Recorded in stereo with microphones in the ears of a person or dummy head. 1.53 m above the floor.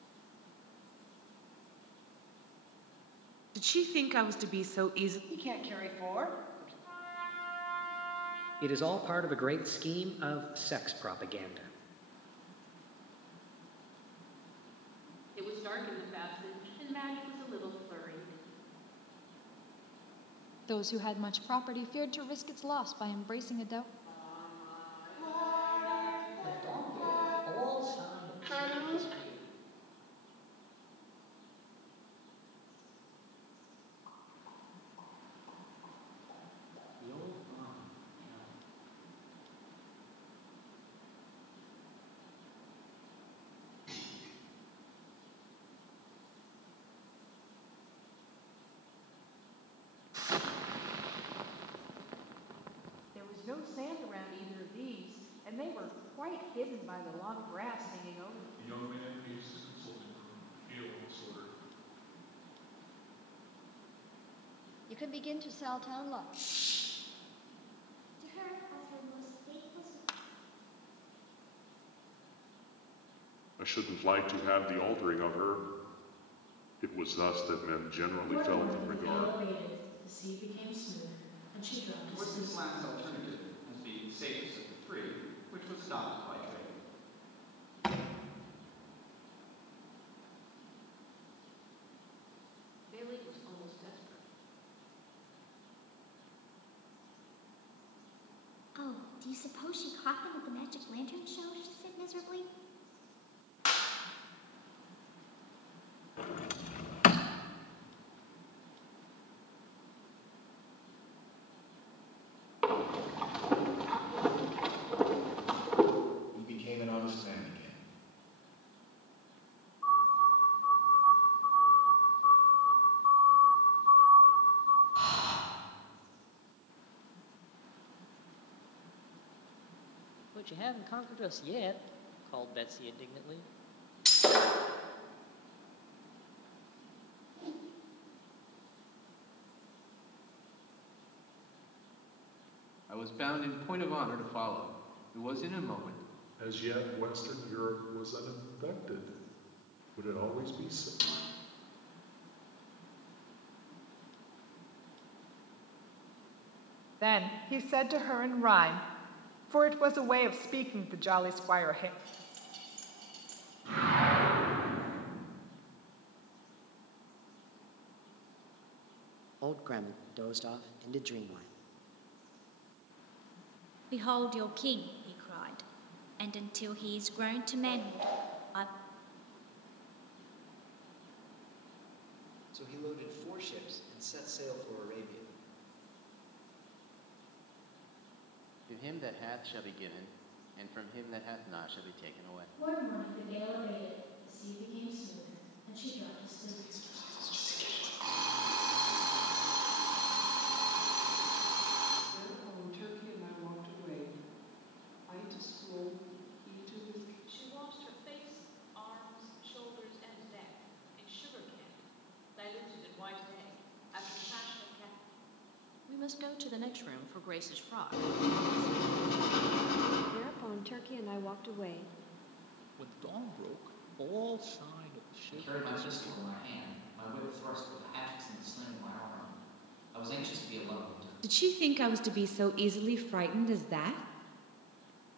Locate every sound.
3.5 s a woman speaking: 55° right (ahead or behind), 0.6 m
5.3 s a man speaking: 15° right (ahead or behind), 1.9 m
6.8 s a trumpet: 5° right (ahead or behind), 3.5 m
8.6 s a man speaking: 10° right (ahead or behind), 0.6 m
15.3 s a woman speaking: 10° right (ahead or behind), 3 m
20.7 s a woman speaking: 25° left (ahead or behind), 0.6 m
24.1 s singing: 40° left (ahead or behind), 3 m
26.4 s a man speaking: 25° right (ahead or behind), 4.5 m
28.4 s a child speaking: 5° right (ahead or behind), 0.7 m
34.0 s a pop: 55° left (ahead or behind), 6 m
37.0 s a man speaking: 55° right (ahead or behind), 1.3 m
43.9 s a clunk: 5° left (ahead or behind), 4 m
50.1 s an explosion: 20° right (ahead or behind), 0.8 m
53.1 s a woman speaking: centre (ahead or behind), 1.2 m
58.6 s a man speaking: 10° right (ahead or behind), 8 m
64.9 s a woman speaking: 5° left (ahead or behind), 0.8 m
66.3 s a dropped coin: 55° left (ahead or behind), 6.5 m
68.2 s a woman speaking: 60° right (ahead or behind), 2.5 m
70.1 s crushing: 25° left (ahead or behind), 0.7 m
73.6 s a man speaking: 55° left (ahead or behind), 1.2 m
78.3 s a woman speaking: 70° left (ahead or behind), 7 m
82.0 s a man speaking: 10° right (ahead or behind), 6.5 m
87.8 s a thud: centre (ahead or behind), 1.9 m
92.9 s a woman speaking: 5° right (ahead or behind), 2 m
98.8 s a woman speaking: 60° left (ahead or behind), 1.4 m
103.7 s a clap: 45° left (ahead or behind), 1.6 m
106.2 s a sliding door: 45° left (ahead or behind), 0.6 m
112.6 s breathing: 5° right (ahead or behind), 1.5 m
116.3 s a man speaking: 45° left (ahead or behind), 3 m
119.8 s a siren: centre (ahead or behind), 5.5 m; by 124.8 s 60° left (ahead or behind), 3.5 m
125.0 s breathing: 35° right (ahead or behind), 7.5 m
130.3 s a man speaking: 50° left (ahead or behind), 0.5 m
134.1 s breaking glass: centre (ahead or behind), 5 m
137.4 s a whoosh: 40° right (ahead or behind), 1.8 m
142.9 s a man speaking: 10° left (ahead or behind), 1.7 m
146.4 s a man speaking: 55° right (ahead or behind), 2.0 m
151.0 s a snare drum: 50° left (ahead or behind), 3 m
157.0 s a woman speaking: 25° right (ahead or behind), 0.6 m
162.0 s cutlery clinking: 80° right, 3.5 m
163.7 s a whoosh: 80° right, 7 m
169.4 s a man speaking: 80° right, 0.6 m
173.9 s a woman speaking: 55° right (ahead or behind), 0.7 m
177.7 s a whoosh: 50° right (ahead or behind), 7 m
182.5 s a man speaking: 45° right (ahead or behind), 2.5 m
188.7 s a man speaking: 25° right (ahead or behind), 0.6 m
192.6 s a woman speaking: 75° left (ahead or behind), 7 m
196.5 s whispering: 85° left, 6 m
198.0 s an alarm clock: 20° right (ahead or behind), 1.0 m
202.1 s a woman speaking: 10° left (ahead or behind), 9 m
207.3 s a woman speaking: 10° left (ahead or behind), 4 m
213.9 s a dropped coin: 20° right (ahead or behind), 5 m
215.9 s a woman speaking: 60° right (ahead or behind), 0.7 m
217.9 s writing: 60° left (ahead or behind), 2.5 m
220.1 s a woman speaking: 10° left (ahead or behind), 1.0 m
222.8 s a man speaking: 65° right (ahead or behind), 0.6 m
225.3 s a man speaking: 35° right (ahead or behind), 7 m
231.2 s a woman speaking: 55° right (ahead or behind), 0.5 m